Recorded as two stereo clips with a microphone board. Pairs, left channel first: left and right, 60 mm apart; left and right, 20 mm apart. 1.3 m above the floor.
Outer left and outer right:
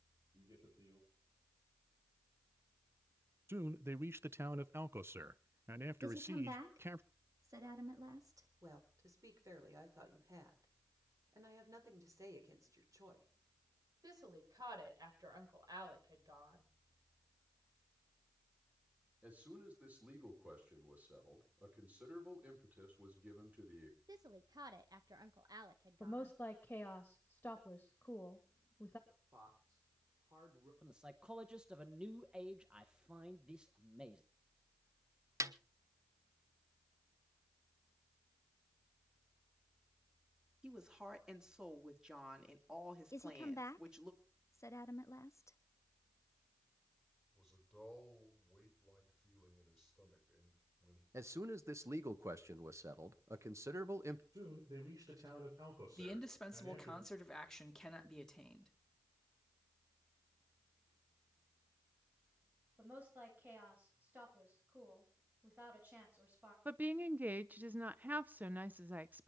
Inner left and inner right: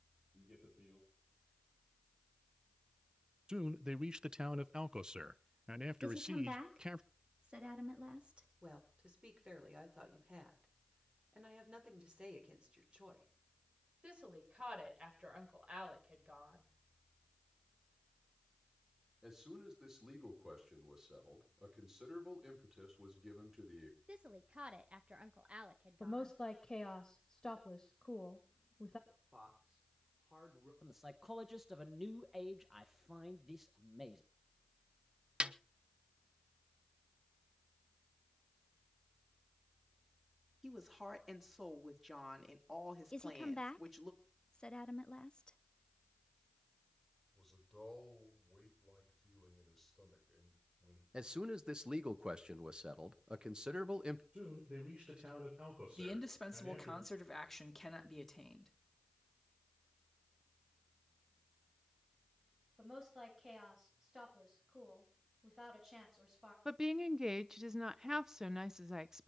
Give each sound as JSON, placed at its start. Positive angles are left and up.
{"t": 0.3, "sound": "a man speaking", "side_deg": -55, "distance_m": 7.0}
{"t": 3.5, "sound": "a man speaking", "side_deg": -40, "distance_m": 0.6}
{"t": 6.0, "sound": "a woman speaking", "side_deg": -65, "distance_m": 2.5}
{"t": 8.6, "sound": "a woman speaking", "side_deg": -60, "distance_m": 4.5}
{"t": 14.0, "sound": "a woman speaking", "side_deg": -80, "distance_m": 5.0}
{"t": 19.2, "sound": "a man speaking", "side_deg": -25, "distance_m": 4.0}
{"t": 24.1, "sound": "a woman speaking", "side_deg": -80, "distance_m": 0.9}
{"t": 26.0, "sound": "a woman speaking", "side_deg": 25, "distance_m": 1.9}
{"t": 29.1, "sound": "a man speaking", "side_deg": -55, "distance_m": 4.5}
{"t": 30.8, "sound": "a man speaking", "side_deg": -15, "distance_m": 1.0}
{"t": 35.4, "sound": "a snare drum", "side_deg": -50, "distance_m": 0.7}
{"t": 40.6, "sound": "a woman speaking", "side_deg": -10, "distance_m": 2.5}
{"t": 43.1, "sound": "a woman speaking", "side_deg": 50, "distance_m": 0.7}
{"t": 47.4, "sound": "a man speaking", "side_deg": 0, "distance_m": 6.0}
{"t": 51.1, "sound": "a man speaking", "side_deg": -45, "distance_m": 1.1}
{"t": 54.3, "sound": "a man speaking", "side_deg": -65, "distance_m": 5.0}
{"t": 56.0, "sound": "a man speaking", "side_deg": 10, "distance_m": 1.9}
{"t": 62.8, "sound": "a woman speaking", "side_deg": -25, "distance_m": 7.5}
{"t": 66.7, "sound": "a woman speaking", "side_deg": -25, "distance_m": 0.7}